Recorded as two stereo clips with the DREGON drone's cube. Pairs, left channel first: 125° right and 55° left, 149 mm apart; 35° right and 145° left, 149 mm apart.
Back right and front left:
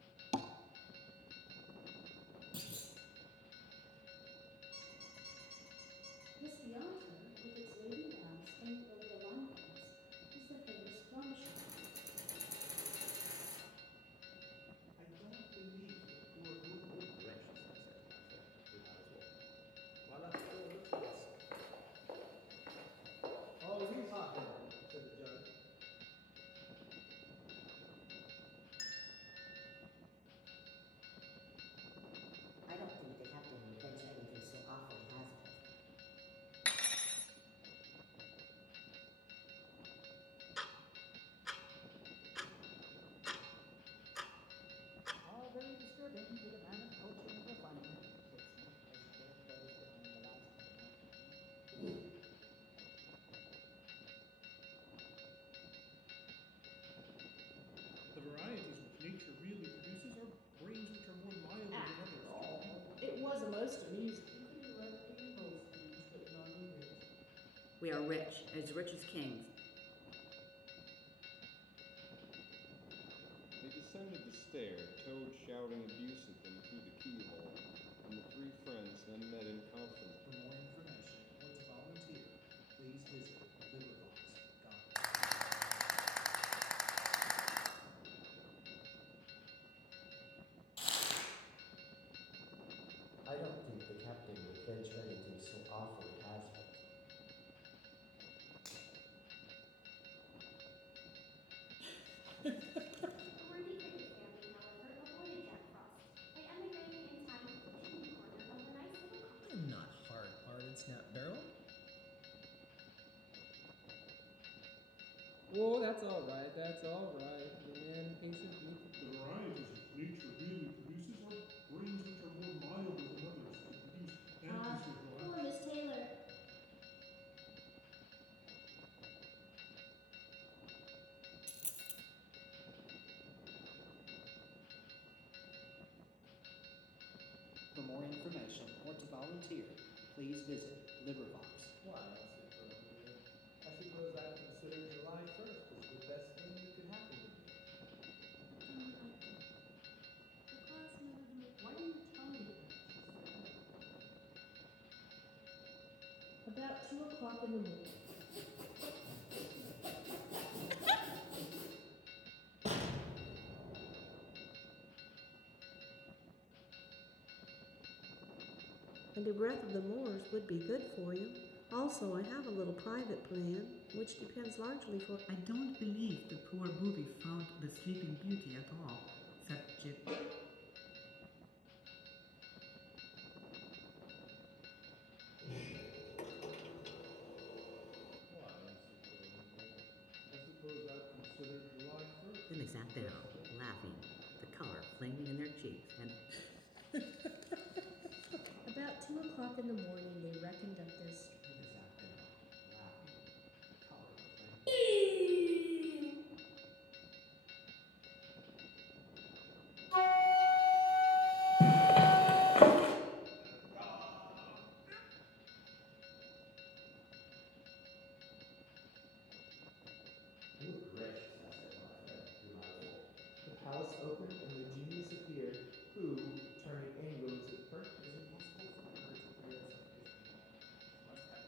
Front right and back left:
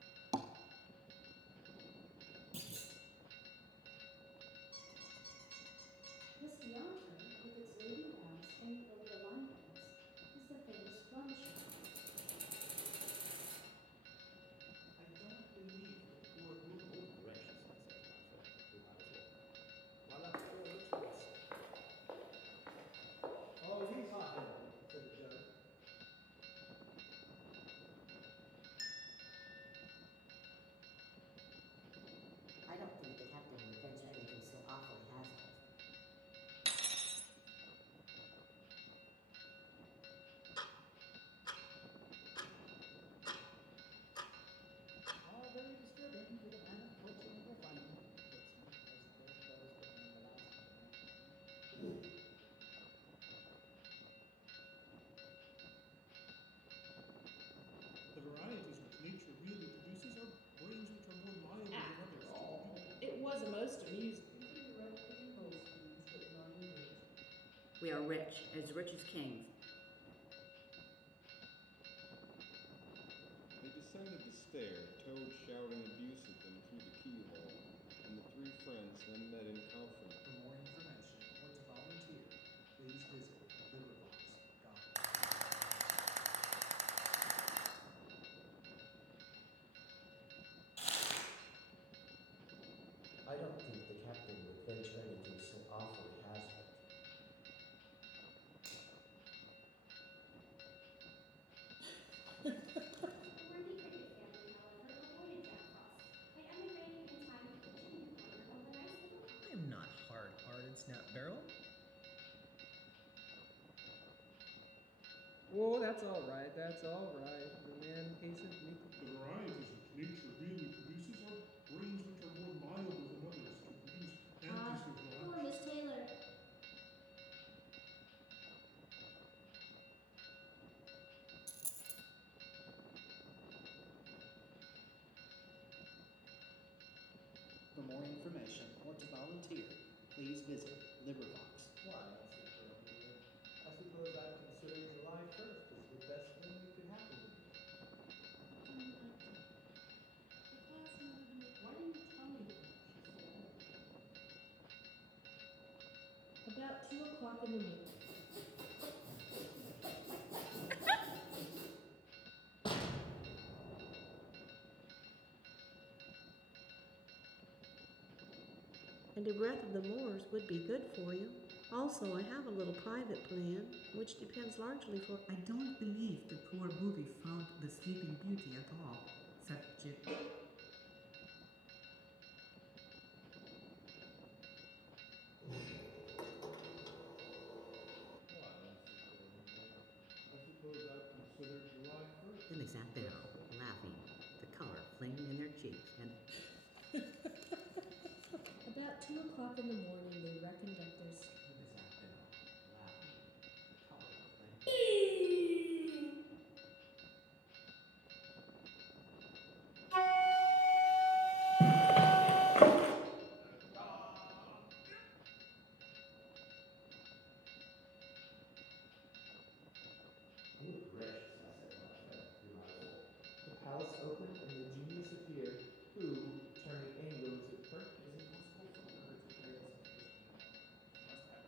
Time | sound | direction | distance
0.3 | tapping | 85° left | 1.0 m
2.5 | a clunk | 110° left | 4 m
4.7 | a squeak | 10° left | 2 m
6.4 | a woman speaking | 80° left | 4 m
11.4 | keys jangling | 110° left | 1.4 m
15.0 | a man speaking | 85° left | 6 m
16.9 | a man speaking | 60° right | 2.5 m
20.3 | footsteps | 75° left | 2 m
23.6 | a man speaking | 15° right | 5 m
28.8 | a bell | 55° right | 2.5 m
32.7 | a woman speaking | 75° left | 7 m
36.6 | cutlery clinking | 160° left | 1.0 m
40.6 | ticking | 30° right | 1.0 m
45.2 | a man speaking | 25° right | 3.5 m
51.7 | a whoosh | straight ahead | 2.5 m
58.1 | a man speaking | 20° right | 2 m
61.7 | a woman speaking | 5° right | 3 m
64.3 | a woman speaking | 65° right | 5.5 m
67.8 | a woman speaking | 85° right | 1.3 m
73.6 | a man speaking | 25° right | 2 m
80.2 | a man speaking | 75° left | 5 m
85.0 | a rattle | 150° left | 1.0 m
90.8 | crumpling | 75° right | 3 m
93.3 | a woman speaking | 70° right | 4 m
98.7 | a finger snap | 40° right | 5 m
101.8 | a giggle | 85° left | 1.8 m
103.4 | a woman speaking | 45° right | 9 m
109.4 | a man speaking | 110° right | 1.2 m
115.5 | a woman speaking | 25° left | 1.5 m
119.0 | a man speaking | 55° left | 2.5 m
124.5 | a woman speaking | 85° right | 3.5 m
131.5 | a dropped coin | 30° left | 1.0 m
137.8 | a man speaking | 45° right | 2.5 m
141.8 | a man speaking | 10° left | 5 m
148.5 | a woman speaking | 110° left | 3.5 m
151.6 | a woman speaking | 105° left | 6 m
156.5 | a woman speaking | 5° right | 3 m
157.9 | sawing | 80° left | 4.5 m
160.7 | a giggle | 110° right | 0.7 m
162.7 | an explosion | 20° left | 2.5 m
169.2 | a woman speaking | 140° right | 1.0 m
175.3 | a man speaking | straight behind | 1.6 m
180.1 | a snare drum | 70° right | 8.5 m
185.4 | a sliding door | 95° right | 1.0 m
188.3 | a man speaking | 15° right | 2.5 m
192.5 | a man speaking | 110° left | 1.3 m
196.3 | a giggle | 70° right | 1.2 m
198.7 | a woman speaking | 5° right | 1.5 m
201.4 | a man speaking | 95° left | 7.5 m
204.7 | singing | 5° left | 4.5 m
209.9 | a flute | 65° right | 1.8 m
211.6 | a zipper | 75° right | 2.5 m
213.4 | singing | 20° left | 5.5 m
214.9 | a child speaking | 15° right | 6 m
220.6 | a man speaking | 75° right | 6 m
223.5 | a man speaking | 80° right | 6.5 m
228.0 | a man speaking | 70° right | 7.5 m